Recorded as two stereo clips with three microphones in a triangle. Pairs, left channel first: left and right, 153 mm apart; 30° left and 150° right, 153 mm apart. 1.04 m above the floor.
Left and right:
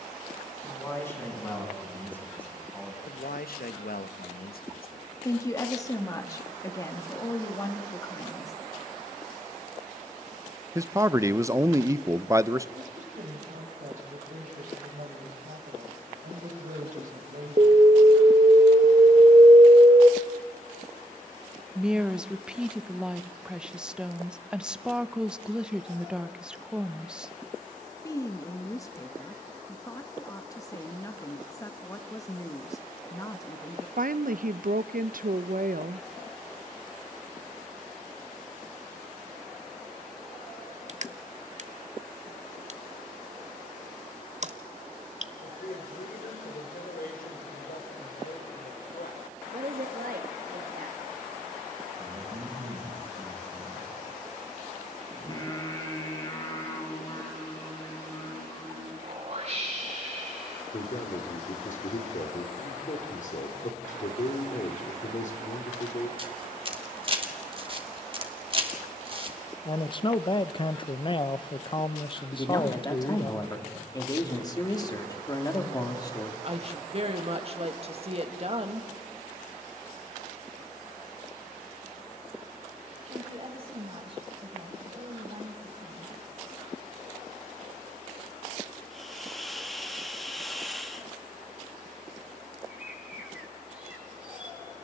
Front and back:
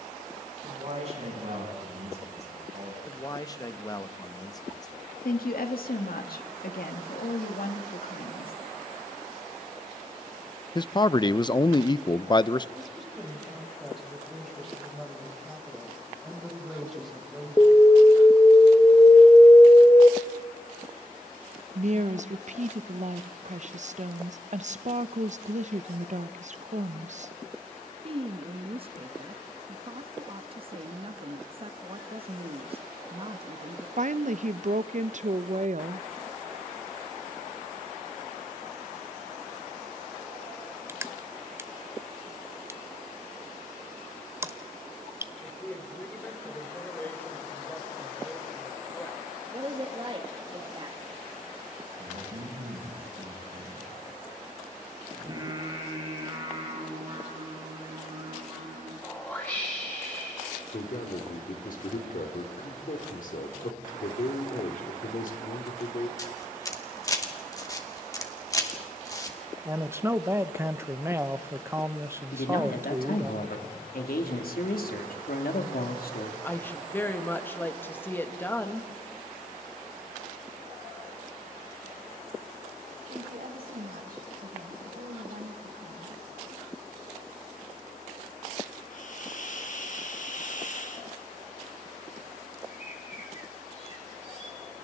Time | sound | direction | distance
0.6 | a man speaking | 165° left | 8.5 m
3.0 | a man speaking | 95° left | 1.0 m
5.2 | a woman speaking | 25° left | 2 m
10.8 | a man speaking | 25° right | 0.6 m
12.8 | a woman speaking | 60° right | 6 m
17.6 | an alarm | 40° right | 1.0 m
21.8 | a woman speaking | 175° right | 0.9 m
28.0 | a woman speaking | 160° left | 0.9 m
34.0 | a woman speaking | 115° right | 0.5 m
40.9 | crushing | 80° right | 1.0 m
45.4 | a man speaking | 105° left | 4.5 m
49.5 | a woman speaking | 95° right | 2 m
52.0 | a man speaking | 140° right | 8 m
55.1 | singing | 150° left | 6.5 m
59.0 | a whoosh | 50° right | 9 m
60.7 | a man speaking | 55° left | 2.5 m
66.2 | a camera shutter | 40° right | 2.5 m
69.7 | a man speaking | 140° left | 0.8 m
72.3 | a man speaking | 25° left | 3 m
76.4 | a woman speaking | 45° right | 1.8 m
83.1 | a woman speaking | 140° right | 7 m
88.9 | a hiss | straight ahead | 2 m
92.7 | a bird | 10° right | 9.5 m